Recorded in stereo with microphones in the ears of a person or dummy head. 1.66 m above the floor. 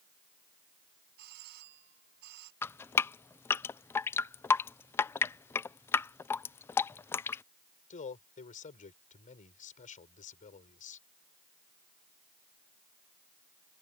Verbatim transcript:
Still, they were subject to many special disabilities.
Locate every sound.
1.2 s a doorbell: 55° right (ahead or behind)
2.6 s dripping: 10° left (ahead or behind)
7.9 s a man speaking: 40° left (ahead or behind)